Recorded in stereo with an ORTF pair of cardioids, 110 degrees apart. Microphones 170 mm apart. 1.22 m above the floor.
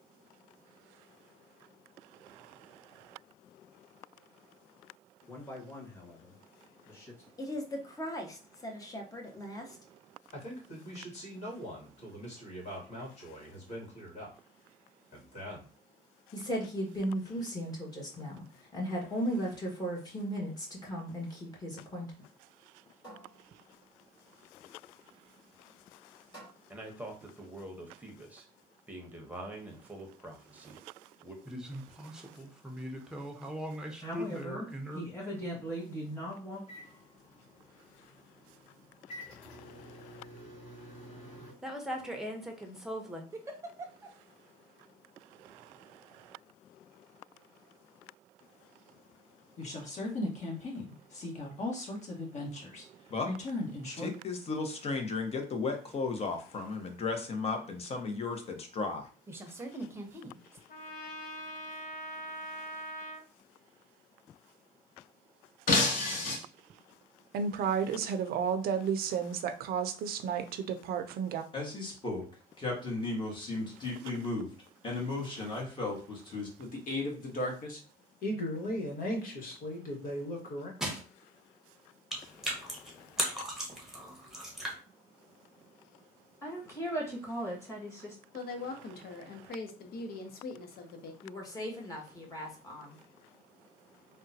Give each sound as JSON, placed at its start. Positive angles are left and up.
{"t": 5.3, "sound": "a man speaking", "azimuth_deg": 10, "distance_m": 1.0}
{"t": 7.4, "sound": "a woman speaking", "azimuth_deg": 20, "distance_m": 0.9}
{"t": 10.3, "sound": "a man speaking", "azimuth_deg": 45, "distance_m": 2.0}
{"t": 16.3, "sound": "a woman speaking", "azimuth_deg": 25, "distance_m": 1.4}
{"t": 23.0, "sound": "a cupboard door", "azimuth_deg": 25, "distance_m": 2.5}
{"t": 26.7, "sound": "a man speaking", "azimuth_deg": -10, "distance_m": 0.9}
{"t": 31.4, "sound": "a man speaking", "azimuth_deg": -5, "distance_m": 0.7}
{"t": 34.0, "sound": "a woman speaking", "azimuth_deg": 15, "distance_m": 2.0}
{"t": 36.7, "sound": "a microwave", "azimuth_deg": 45, "distance_m": 2.5}
{"t": 41.6, "sound": "a woman speaking", "azimuth_deg": 0, "distance_m": 0.8}
{"t": 43.3, "sound": "a giggle", "azimuth_deg": -20, "distance_m": 0.5}
{"t": 49.6, "sound": "a woman speaking", "azimuth_deg": 45, "distance_m": 1.3}
{"t": 53.1, "sound": "a man speaking", "azimuth_deg": 40, "distance_m": 0.8}
{"t": 59.3, "sound": "a woman speaking", "azimuth_deg": -15, "distance_m": 0.8}
{"t": 60.7, "sound": "a trumpet", "azimuth_deg": 50, "distance_m": 0.7}
{"t": 65.7, "sound": "breaking glass", "azimuth_deg": 60, "distance_m": 1.0}
{"t": 67.3, "sound": "a woman speaking", "azimuth_deg": -65, "distance_m": 0.5}
{"t": 71.5, "sound": "a man speaking", "azimuth_deg": 30, "distance_m": 1.4}
{"t": 76.6, "sound": "a man speaking", "azimuth_deg": 55, "distance_m": 1.2}
{"t": 78.2, "sound": "a man speaking", "azimuth_deg": 60, "distance_m": 1.3}
{"t": 80.8, "sound": "crushing", "azimuth_deg": -5, "distance_m": 0.7}
{"t": 82.1, "sound": "chewing", "azimuth_deg": 0, "distance_m": 1.0}
{"t": 86.4, "sound": "a woman speaking", "azimuth_deg": 15, "distance_m": 1.7}
{"t": 88.3, "sound": "a woman speaking", "azimuth_deg": 65, "distance_m": 0.8}
{"t": 91.2, "sound": "a woman speaking", "azimuth_deg": 20, "distance_m": 1.4}